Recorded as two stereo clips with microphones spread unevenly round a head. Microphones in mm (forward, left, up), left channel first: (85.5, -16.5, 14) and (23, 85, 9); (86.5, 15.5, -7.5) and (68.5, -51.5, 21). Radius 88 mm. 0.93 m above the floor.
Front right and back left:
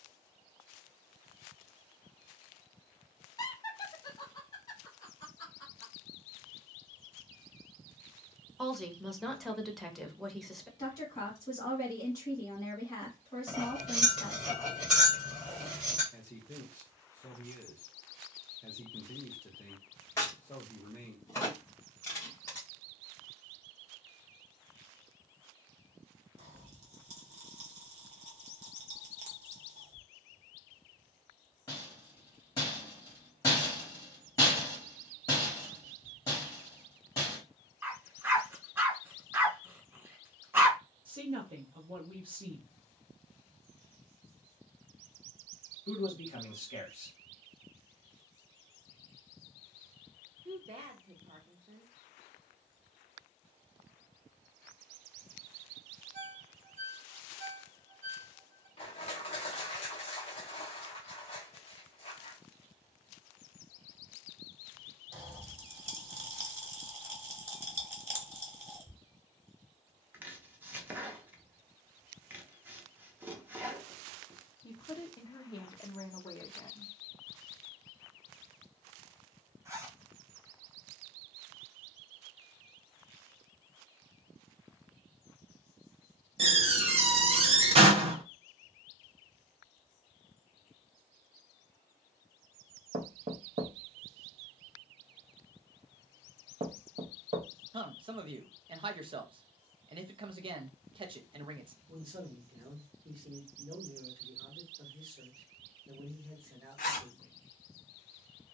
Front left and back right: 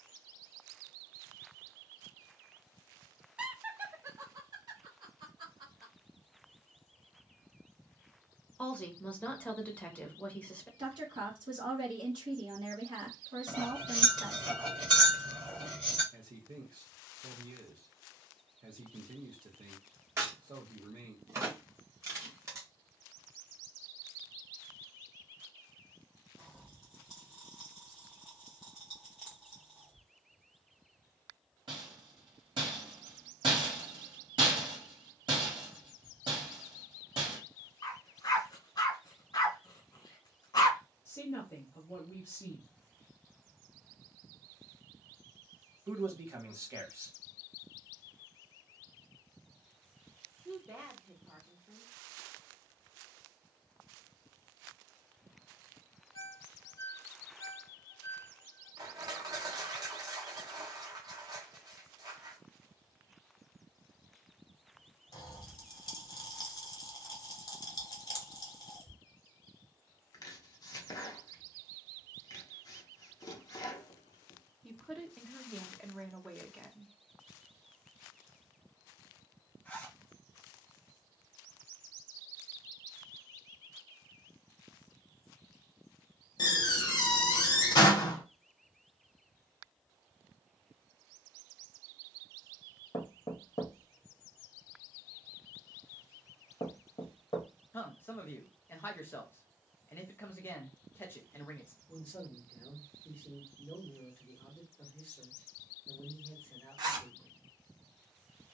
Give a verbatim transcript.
Halsey must not tell the detective what he suspects. Doctor Crofts was already entreaty on their behalf for a small firm's price. As he thinks, so he is. As he continues to think, so he remains. Say nothing of what we've seen. Food was becoming scarce. Too bad, Pig Parkinson. He put it in her hand and ran away again. Come, some of you, and hide yourselves. And if it comes again, catch it and wring it. When sun went down, he seemed no nearer to the object of his search than when he had set out to take it.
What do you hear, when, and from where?
3.4 s laughter: 15° right, 0.9 m; by 5.9 s 135° right, 1.3 m
8.6 s a woman speaking: 35° left, 0.9 m
10.8 s a woman speaking: 125° right, 1.4 m
13.5 s cutlery clinking: 150° right, 0.8 m
16.1 s a man speaking: 135° right, 0.6 m
20.2 s a crack: 130° right, 0.7 m
26.4 s a pop: 160° left, 0.6 m
31.7 s a rattle: 125° right, 1.4 m
37.8 s a dog barking: 55° left, 1.3 m
41.0 s a woman speaking: 95° left, 0.7 m
45.9 s a man speaking: 50° right, 1.2 m
50.5 s a woman speaking: 170° left, 0.6 m
56.1 s a ringtone: 120° left, 0.8 m
58.8 s crushing: 70° right, 0.9 m
65.1 s a pop: 55° left, 1.2 m
70.1 s chopping: 55° left, 0.5 m
74.6 s a woman speaking: 5° right, 0.5 m
79.7 s a zipper: 75° left, 0.6 m
86.4 s a door slam: 85° left, 0.6 m
92.9 s knocking: 95° left, 0.5 m
97.7 s a man speaking: 95° left, 0.5 m
101.9 s a man speaking: 120° left, 1.2 m
106.8 s a zipper: 90° right, 0.6 m